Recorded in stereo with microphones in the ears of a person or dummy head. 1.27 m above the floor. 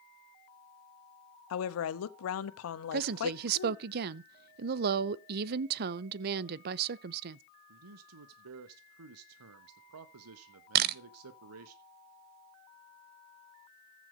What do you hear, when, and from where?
1.5 s a woman speaking: 75° left (ahead or behind), 1.3 m
2.9 s a woman speaking: 55° right (ahead or behind), 0.8 m
7.7 s a man speaking: 90° right, 1.3 m
10.8 s a camera shutter: 55° right (ahead or behind), 1.0 m